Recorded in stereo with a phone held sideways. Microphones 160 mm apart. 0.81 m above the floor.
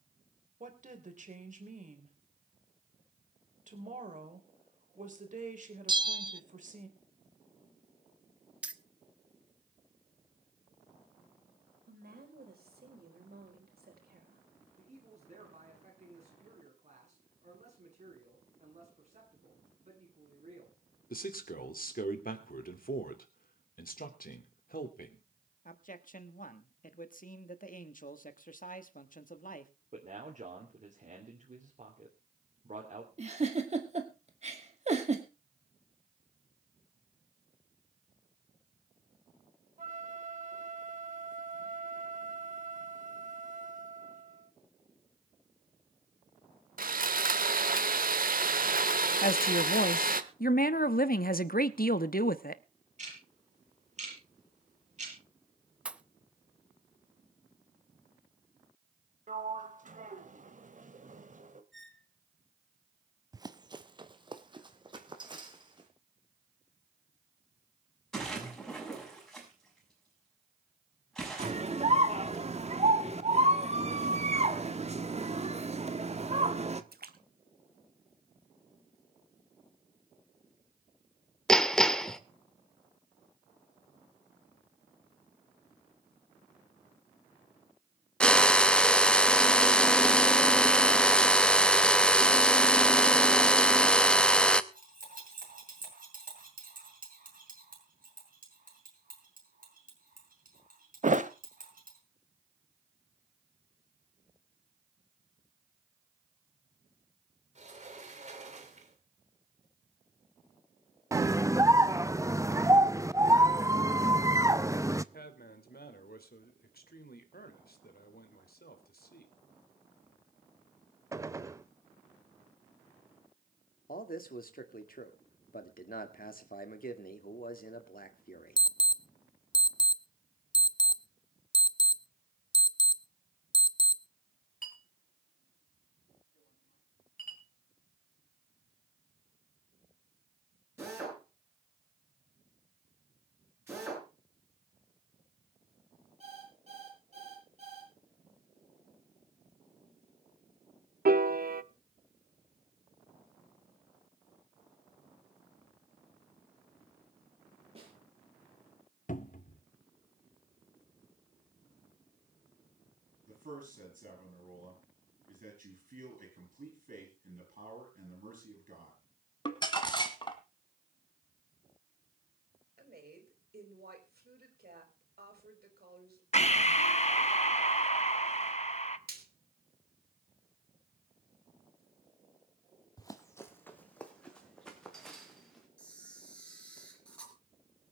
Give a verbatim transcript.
What did the change mean? Tomorrow was the day she had appointed for seeing... A man with a singular mind, said Kara. The evils thereby affecting the superior class are less material and less perceptible, but equally real. The six girls scurried backward and forward, instructing, helping. Objection one. It would seem that the angels exercise functions of life. But now John put his hand into his pocket, brought out... As to your voice, your manner of living has a great deal to do with it. So extremely earnest that I went myself to see. All this was strictly true, but it did not pacify McGivney, who was in a black fury. The first, said Savonarola, is that you feel a complete faith in the power and the mercy of God. A maid in white fluted cap offered the colors of...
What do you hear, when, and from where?
0.6 s a woman speaking: 55° right (ahead or behind), 3.5 m
5.9 s a bell: 30° right (ahead or behind), 0.6 m
8.6 s keys jangling: 5° right (ahead or behind), 0.9 m
11.9 s a woman speaking: 75° right (ahead or behind), 4 m
14.8 s a man speaking: 45° right (ahead or behind), 8.5 m
21.1 s a man speaking: 65° left (ahead or behind), 2.5 m
25.6 s a man speaking: 60° left (ahead or behind), 1.4 m
29.9 s a man speaking: 50° right (ahead or behind), 3 m
33.2 s a giggle: 45° right (ahead or behind), 2 m
39.8 s a flute: 55° right (ahead or behind), 1.3 m
46.8 s sawing: 65° right (ahead or behind), 1.1 m
49.2 s a woman speaking: 65° left (ahead or behind), 0.9 m
53.0 s ticking: 45° right (ahead or behind), 7 m
55.9 s a pop: 10° right (ahead or behind), 0.8 m
59.3 s a sliding door: 55° right (ahead or behind), 1.4 m
61.7 s a squeak: centre (ahead or behind), 1.7 m
63.3 s running footsteps: 25° right (ahead or behind), 0.8 m; by 65.9 s 30° right (ahead or behind), 3 m
68.1 s a splash: 5° left (ahead or behind), 6 m
71.4 s a scream: 40° right (ahead or behind), 1.3 m
76.9 s a splash: 80° right, 1.3 m
81.5 s hammering: 5° left (ahead or behind), 1.1 m
88.2 s a drill: 5° left (ahead or behind), 0.7 m
94.7 s cutlery clinking: 60° right (ahead or behind), 5 m
101.0 s a thud: 50° right (ahead or behind), 1.0 m
107.5 s a sliding door: 45° right (ahead or behind), 3 m
111.1 s a scream: 20° right (ahead or behind), 0.5 m
115.1 s a man speaking: 75° left (ahead or behind), 2.5 m
121.1 s a gunshot: 20° right (ahead or behind), 0.8 m
123.9 s a man speaking: 65° left (ahead or behind), 2.0 m
128.6 s an alarm: 25° left (ahead or behind), 0.6 m
134.6 s a clink: 60° left (ahead or behind), 3.5 m
140.8 s a drill: 15° right (ahead or behind), 9.5 m
146.2 s an alarm clock: 40° right (ahead or behind), 8 m
151.1 s a piano: 65° right (ahead or behind), 0.6 m
157.8 s a snare drum: 35° right (ahead or behind), 7 m
159.1 s a cupboard door: 55° left (ahead or behind), 0.5 m
163.3 s a man speaking: 55° right (ahead or behind), 9.5 m
169.4 s crumpling: 30° left (ahead or behind), 1.6 m
172.8 s a woman speaking: 75° right (ahead or behind), 5 m
176.3 s breathing: 45° left (ahead or behind), 0.8 m
179.1 s frying: 75° right (ahead or behind), 3 m
183.0 s running footsteps: 25° left (ahead or behind), 1.3 m; by 185.7 s centre (ahead or behind), 4.5 m
185.8 s a camera shutter: 10° left (ahead or behind), 4.5 m